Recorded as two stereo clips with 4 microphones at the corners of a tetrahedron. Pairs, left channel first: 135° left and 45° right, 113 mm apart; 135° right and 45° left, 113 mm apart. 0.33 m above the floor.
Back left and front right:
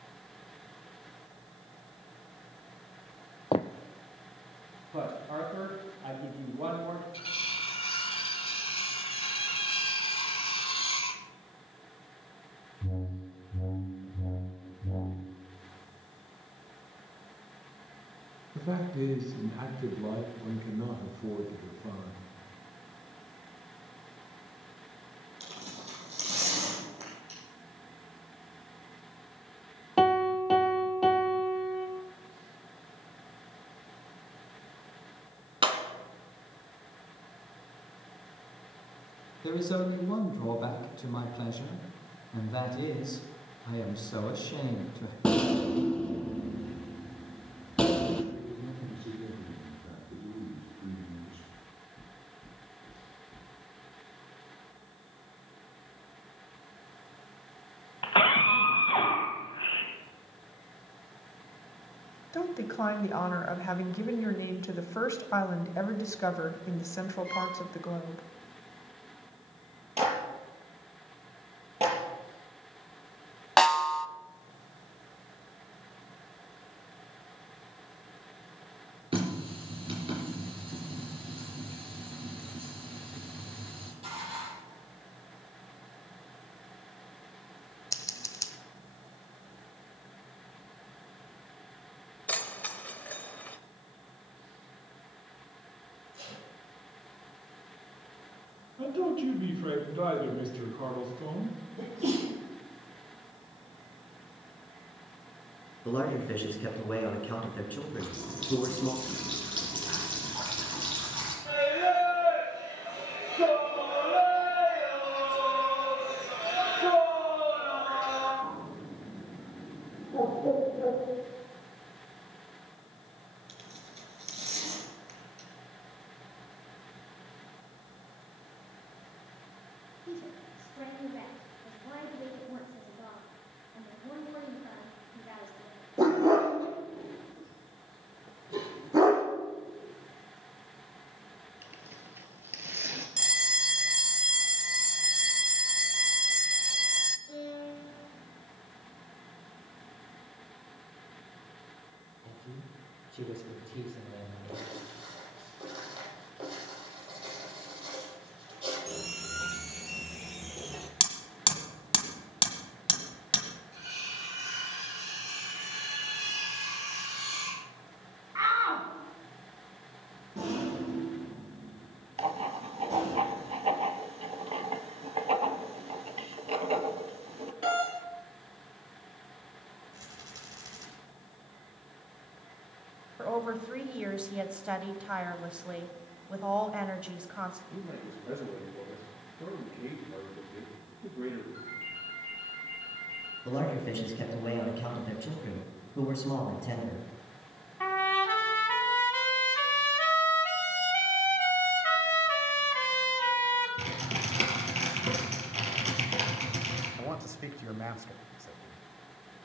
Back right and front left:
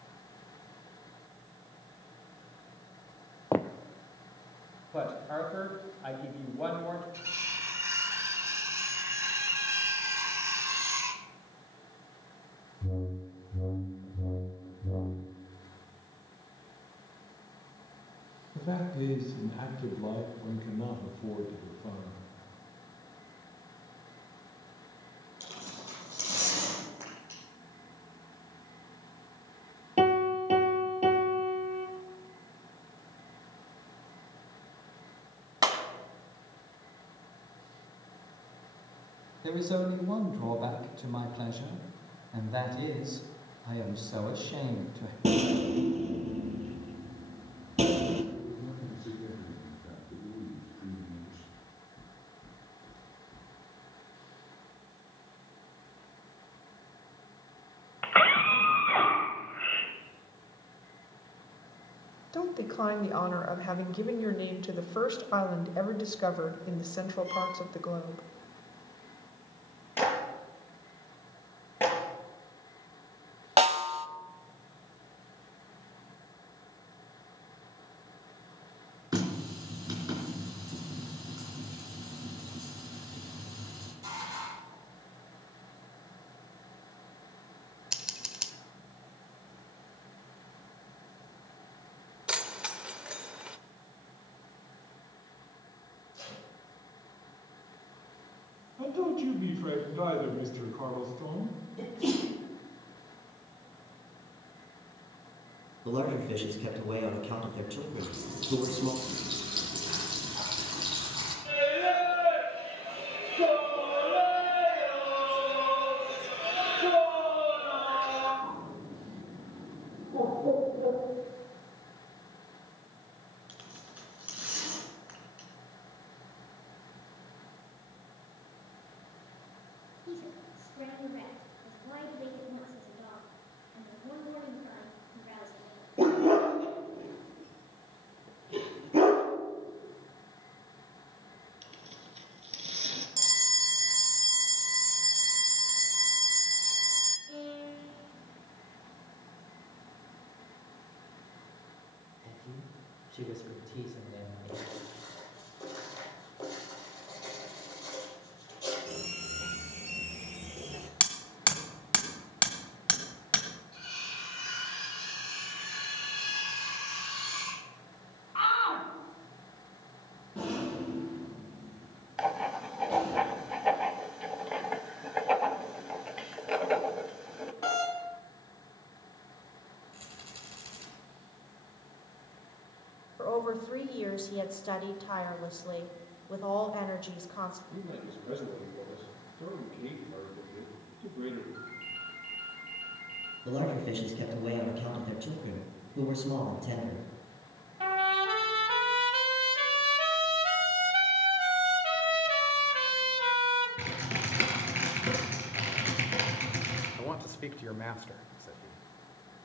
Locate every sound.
3.5 s footsteps: 155° left, 0.6 m
4.9 s a woman speaking: 45° right, 2 m
7.1 s cutlery clinking: 110° left, 1.3 m
12.8 s a whoosh: 175° right, 0.6 m
18.6 s a man speaking: 95° right, 2 m
25.4 s tearing paper: 25° right, 5.5 m
30.0 s a piano: 45° left, 2 m
35.6 s breaking glass: 10° right, 1.9 m
39.4 s a man speaking: 90° left, 2.5 m
45.2 s a rattle: 55° left, 1.4 m
48.3 s a man speaking: 75° right, 6 m
51.5 s footsteps: 90° right, 5 m; by 53.5 s 80° right, 4.5 m
58.0 s a scream: 155° left, 1.9 m
62.3 s a woman speaking: 175° right, 1.4 m
67.2 s a violin: 55° left, 4.5 m
70.0 s a clap: 65° right, 6 m
73.6 s a snare drum: 50° left, 0.8 m
79.1 s a running tap: 10° right, 4 m
84.0 s dishes clattering: 15° right, 6 m
87.9 s scissors: 120° left, 1.1 m
92.3 s keys jangling: 105° left, 0.7 m
96.1 s tape being pulled: 75° right, 10 m
98.8 s a man speaking: 5° right, 4 m
101.8 s a sneeze: 50° right, 8.5 m
105.8 s a man speaking: 60° left, 4 m
107.9 s a running tap: straight ahead, 5 m
111.5 s singing: 10° left, 6 m
118.4 s a bird: 55° left, 5.5 m
123.5 s tearing paper: 35° right, 3 m
130.1 s a woman speaking: 25° left, 6 m
136.0 s a dog barking: 10° left, 3 m
141.6 s tearing paper: 25° left, 1.8 m
143.2 s a bell: 30° left, 0.8 m
147.3 s a violin: 85° left, 1.8 m
152.2 s a man speaking: 10° right, 5.5 m
154.5 s writing: 75° right, 7 m
158.9 s a squeak: 45° left, 1.6 m
161.0 s hammering: 150° left, 1.7 m
163.7 s cutlery clinking: 55° right, 8 m
168.3 s a shout: 100° right, 3.5 m
170.3 s a rattle: 55° right, 8 m
172.2 s writing: 40° right, 0.9 m
177.6 s a doorbell: 75° right, 4 m
179.9 s a rattle: 10° left, 6 m
183.2 s a woman speaking: 120° right, 1.5 m
187.7 s a man speaking: 20° left, 5.5 m
191.5 s a ringtone: 30° right, 8 m
193.4 s a man speaking: 65° left, 5.5 m
197.8 s a trumpet: 65° left, 2 m
203.8 s typing on a keyboard: 30° right, 3 m
207.0 s a man speaking: 75° right, 1.0 m